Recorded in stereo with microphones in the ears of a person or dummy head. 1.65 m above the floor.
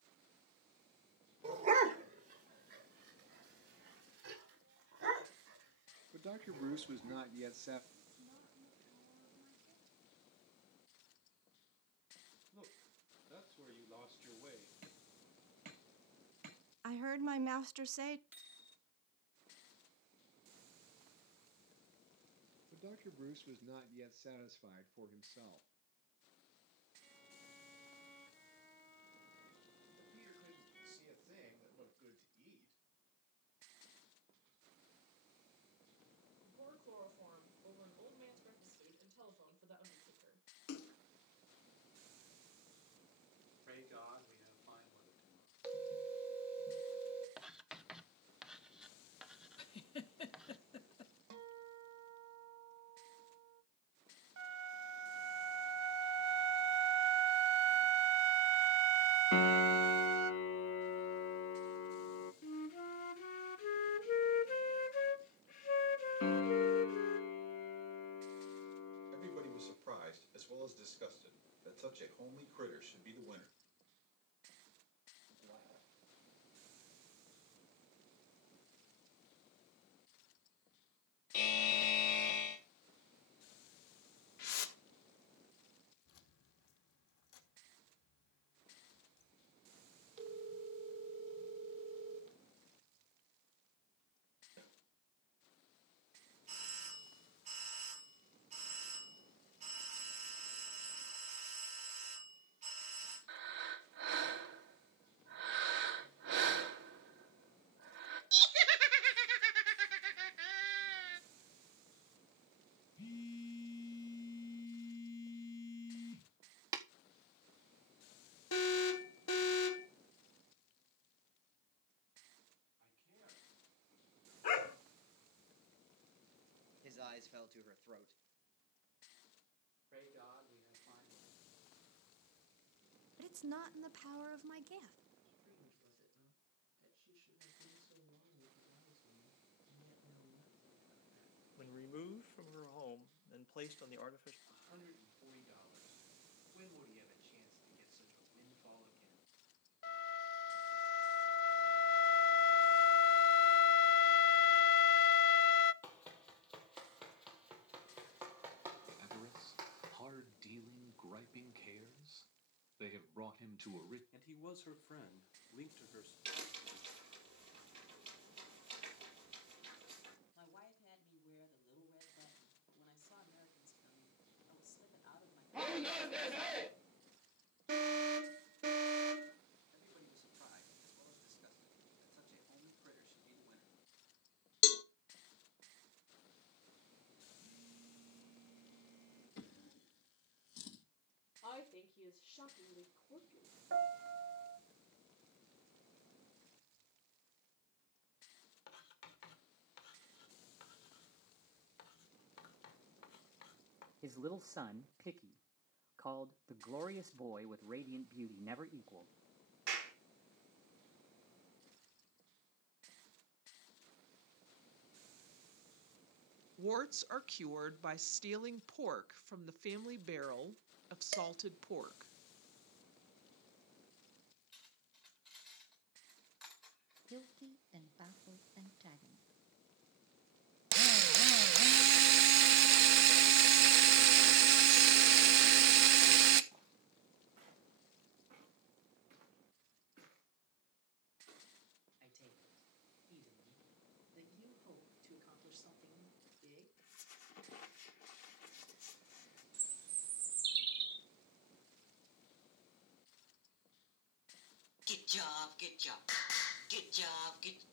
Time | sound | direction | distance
1.4 | a dog barking | 40° right (ahead or behind) | 2 m
6.1 | a man speaking | 55° right (ahead or behind) | 0.8 m
7.9 | a woman speaking | 50° right (ahead or behind) | 9 m
12.5 | a man speaking | 10° right (ahead or behind) | 2.5 m
14.8 | hammering | 50° right (ahead or behind) | 7.5 m
16.8 | a woman speaking | 90° right | 0.7 m
18.3 | a microwave | 5° right (ahead or behind) | 0.6 m
22.7 | a man speaking | 55° right (ahead or behind) | 0.8 m
27.0 | a violin | 5° left (ahead or behind) | 3.5 m
30.0 | a man speaking | 40° right (ahead or behind) | 6.5 m
36.5 | a woman speaking | 80° right | 6.5 m
40.7 | a splash | 55° left (ahead or behind) | 0.9 m
43.7 | a man speaking | 55° right (ahead or behind) | 7.5 m
45.6 | a phone ringing | 10° right (ahead or behind) | 2.5 m
47.4 | writing | 5° right (ahead or behind) | 0.6 m
49.6 | a giggle | 30° left (ahead or behind) | 0.8 m
51.3 | a guitar | 65° right (ahead or behind) | 1.4 m
54.4 | a flute | 75° right (ahead or behind) | 0.9 m
59.3 | a piano | 60° left (ahead or behind) | 0.9 m
62.4 | a flute | 45° left (ahead or behind) | 0.8 m
66.2 | a piano | 80° left | 2.0 m
69.1 | a man speaking | 45° right (ahead or behind) | 7 m
75.3 | a man speaking | 65° right (ahead or behind) | 1.6 m
81.3 | a buzzer | 50° left (ahead or behind) | 2 m
84.4 | a whoosh | 55° left (ahead or behind) | 1.5 m
86.0 | keys jangling | 65° left (ahead or behind) | 2.5 m
90.2 | a phone ringing | 40° right (ahead or behind) | 3 m
94.6 | a snare drum | 80° right | 7 m
96.5 | a doorbell | 40° right (ahead or behind) | 4 m
103.3 | breathing | 65° right (ahead or behind) | 1.8 m
108.3 | laughter | 65° right (ahead or behind) | 0.7 m
113.0 | a phone buzzing | 20° left (ahead or behind) | 3 m
116.7 | tapping | 20° right (ahead or behind) | 1.3 m
118.5 | an alarm | 80° left | 4.5 m
122.8 | a man speaking | 60° right (ahead or behind) | 8 m
124.4 | a dog barking | 50° left (ahead or behind) | 2.5 m
126.8 | a man speaking | 55° right (ahead or behind) | 1.3 m
129.9 | a man speaking | 45° right (ahead or behind) | 5.5 m
133.2 | a woman speaking | 85° right | 0.6 m
135.2 | a woman speaking | 80° right | 7.5 m
141.6 | a man speaking | 45° left (ahead or behind) | 0.7 m
144.5 | a man speaking | 55° right (ahead or behind) | 8.5 m
149.8 | a flute | 50° left (ahead or behind) | 0.7 m
155.8 | running footsteps | 10° left (ahead or behind) | 3 m
159.0 | a man speaking | 25° right (ahead or behind) | 1.6 m
164.1 | a man speaking | 50° left (ahead or behind) | 1.2 m
166.2 | a crack | 35° right (ahead or behind) | 6.5 m
170.3 | a woman speaking | 65° left (ahead or behind) | 3.5 m
175.5 | a shout | 5° right (ahead or behind) | 2.5 m
177.7 | an alarm | 55° right (ahead or behind) | 6.5 m
179.7 | a man speaking | 80° right | 3.5 m
184.6 | a cowbell | 60° left (ahead or behind) | 0.8 m
187.4 | a phone buzzing | 55° right (ahead or behind) | 5 m
189.4 | a drawer | 60° left (ahead or behind) | 1.5 m
191.4 | a woman speaking | 35° left (ahead or behind) | 3.5 m
193.7 | a piano | 65° right (ahead or behind) | 3.5 m
198.7 | writing | 60° left (ahead or behind) | 1.9 m
204.0 | a man speaking | 20° right (ahead or behind) | 0.5 m
209.7 | a clap | 60° right (ahead or behind) | 5.5 m
216.6 | a woman speaking | 70° right (ahead or behind) | 0.6 m
221.1 | dishes clattering | 55° right (ahead or behind) | 1.3 m
224.5 | cutlery clinking | centre (ahead or behind) | 3.5 m
227.1 | a woman speaking | 30° right (ahead or behind) | 1.0 m
230.7 | a drill | 60° right (ahead or behind) | 1.0 m
236.5 | footsteps | 30° right (ahead or behind) | 4 m
242.0 | a man speaking | 50° right (ahead or behind) | 4.5 m
246.8 | a squeak | 45° left (ahead or behind) | 1.3 m
249.5 | a bird | 55° right (ahead or behind) | 1.7 m
254.9 | singing | 75° left (ahead or behind) | 1.4 m